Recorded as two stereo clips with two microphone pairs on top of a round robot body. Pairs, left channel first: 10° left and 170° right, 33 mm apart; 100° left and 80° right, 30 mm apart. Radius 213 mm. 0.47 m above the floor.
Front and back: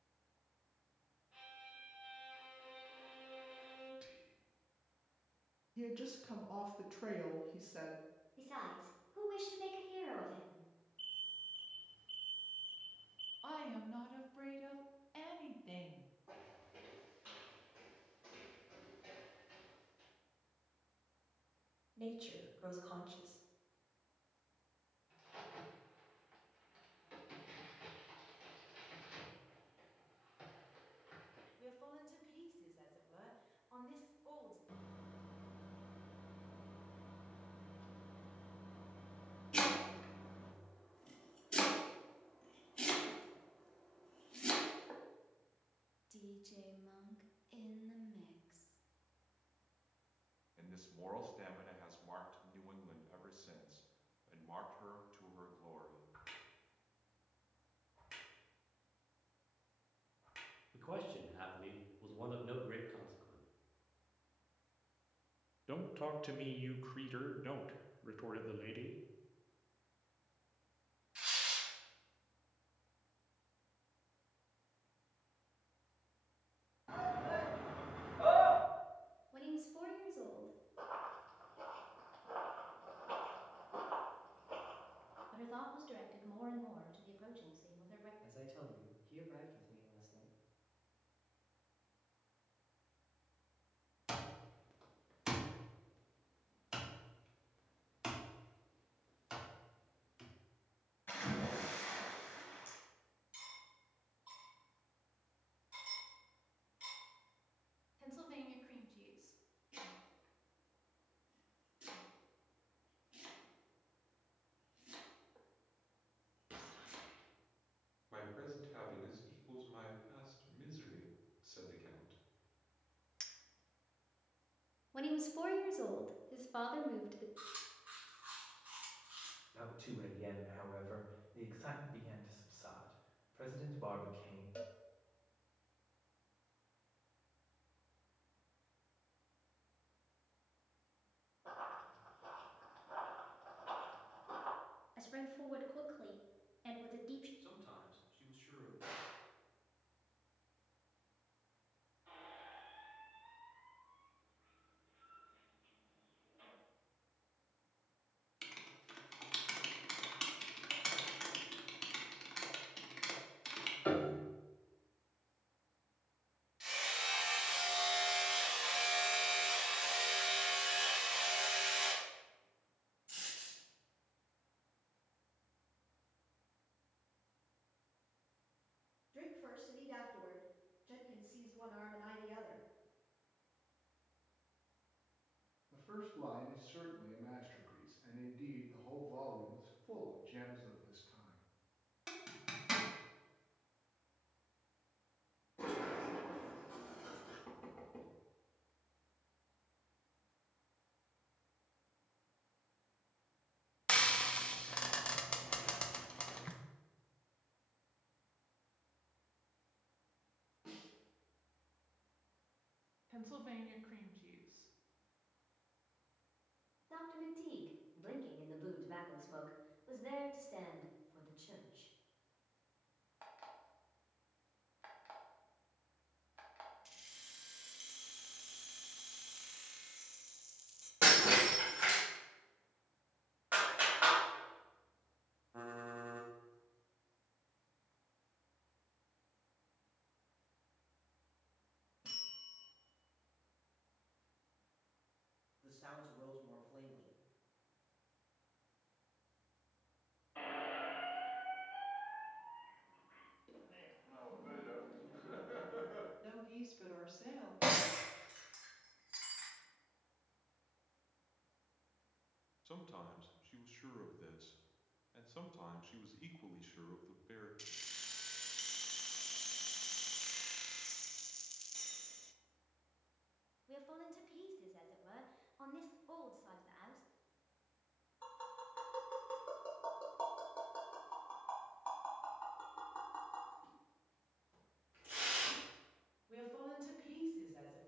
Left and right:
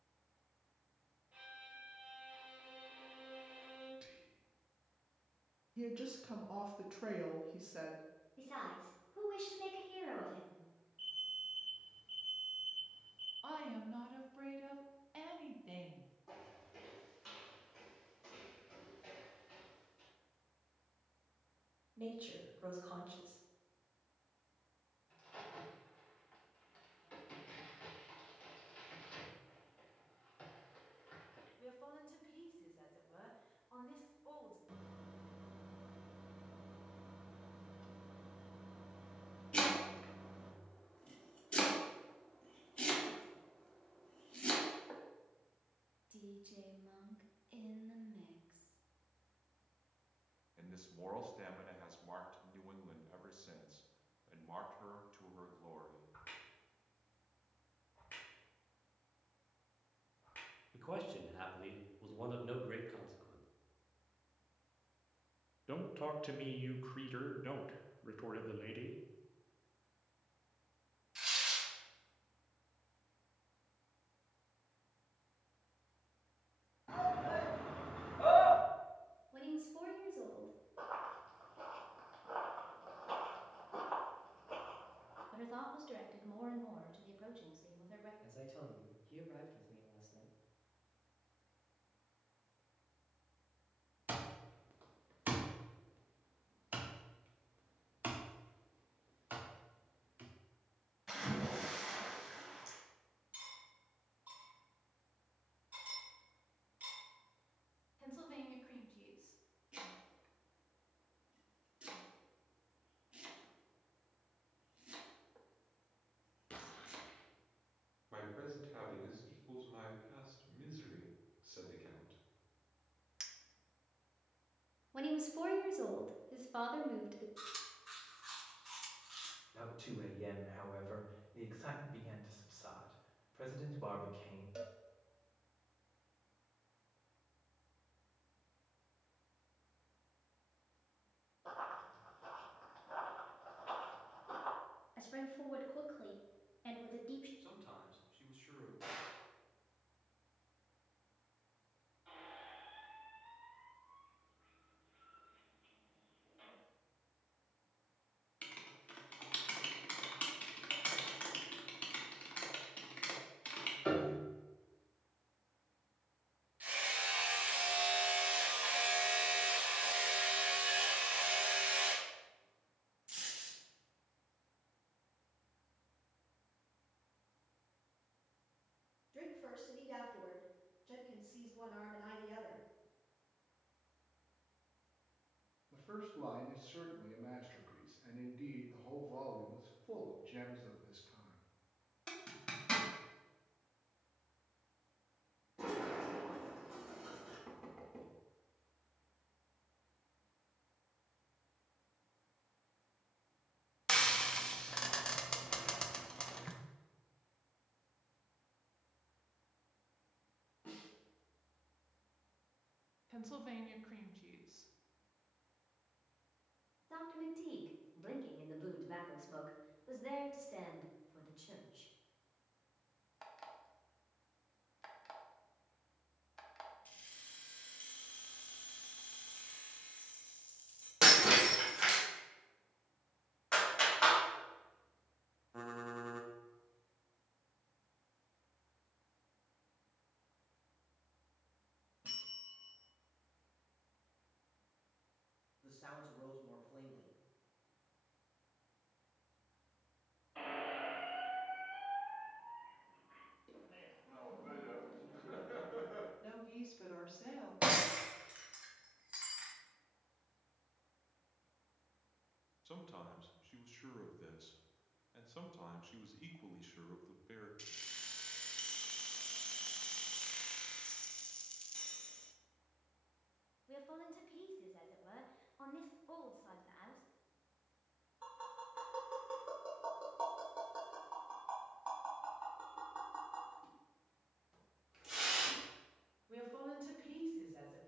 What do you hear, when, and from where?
1.3 s a violin: 115° right, 1.5 m
4.0 s whispering: 120° right, 1.0 m
5.8 s a woman speaking: 110° right, 0.9 m
8.4 s a woman speaking: 110° left, 1.4 m
11.0 s an alarm: 25° left, 1.6 m
13.4 s a woman speaking: 40° right, 1.0 m
16.3 s footsteps: 170° right, 1.6 m; by 20.1 s 165° left, 4 m
22.0 s a woman speaking: 105° right, 1.7 m
25.1 s a crack: 140° left, 2 m
31.6 s a woman speaking: 105° left, 1.6 m
34.7 s a microwave: 20° right, 0.7 m
39.5 s chopping: 65° left, 1.2 m
46.1 s a woman speaking: 75° right, 0.9 m
50.6 s a man speaking: 120° right, 1.0 m
56.1 s a crack: 120° left, 0.9 m
60.7 s a man speaking: 150° right, 1.1 m
65.7 s a man speaking: 75° left, 0.8 m
71.2 s tearing paper: 150° right, 1.5 m
76.9 s a shout: 135° left, 1.7 m
79.3 s a woman speaking: 90° right, 1.3 m
80.8 s running footsteps: 110° right, 1.7 m; by 85.2 s 150° left, 2.5 m
85.3 s a woman speaking: 125° right, 1.1 m
88.2 s a man speaking: 145° left, 1.9 m
94.1 s an alarm clock: 95° right, 0.5 m
101.1 s a splash: 5° left, 1.2 m
103.3 s cutlery clinking: 115° right, 1.3 m
108.0 s a woman speaking: 100° left, 1.6 m
109.7 s chopping: 125° right, 1.1 m
116.5 s an explosion: 145° left, 0.6 m
118.1 s a man speaking: 105° right, 1.8 m
123.2 s a clink: 25° right, 0.7 m
124.9 s a woman speaking: 40° right, 1.0 m
127.4 s chewing: 175° left, 1.5 m
129.5 s a man speaking: 175° right, 2 m
134.6 s a cowbell: 25° right, 0.6 m
141.4 s running footsteps: 170° right, 1.0 m; by 144.6 s 140° left, 3.5 m
145.0 s a woman speaking: 120° left, 1.2 m
147.4 s a man speaking: 135° right, 1.8 m
148.8 s a gunshot: straight behind, 1.9 m
152.1 s a squeak: 155° right, 1.5 m
158.4 s writing: 85° left, 0.9 m
163.8 s a piano: 50° left, 0.6 m
166.6 s hammering: 90° right, 1.0 m
173.1 s a dropped coin: 140° right, 0.9 m
179.1 s a woman speaking: 175° right, 2 m
185.7 s a man speaking: 135° right, 1.4 m
192.1 s a zipper: 120° left, 1.1 m
195.6 s a sliding door: 10° right, 0.5 m
197.5 s knocking: 5° right, 1.2 m
203.9 s frying: 50° left, 0.6 m
210.7 s a snare drum: 125° left, 1.5 m
213.1 s a woman speaking: 155° right, 0.9 m
216.9 s a woman speaking: 170° right, 2 m
223.2 s an alarm clock: 175° left, 0.9 m
226.8 s keys jangling: 110° left, 0.7 m
231.0 s breaking glass: 150° right, 1.7 m
233.5 s a clap: 155° left, 1.4 m
235.5 s typing on a keyboard: 155° right, 0.8 m
242.0 s a bell: 105° right, 0.6 m
245.6 s a man speaking: 125° left, 1.3 m
250.3 s a squeak: 25° left, 1.0 m
253.5 s laughter: 45° left, 0.9 m
256.2 s a woman speaking: 130° left, 1.7 m
257.6 s breaking glass: 125° right, 1.0 m
262.6 s a man speaking: 10° left, 0.9 m
267.6 s keys jangling: 75° left, 0.6 m
273.7 s a woman speaking: 115° left, 1.0 m
278.2 s tapping: 35° right, 0.7 m
283.6 s a splash: 165° right, 1.7 m
286.3 s a woman speaking: 105° right, 1.6 m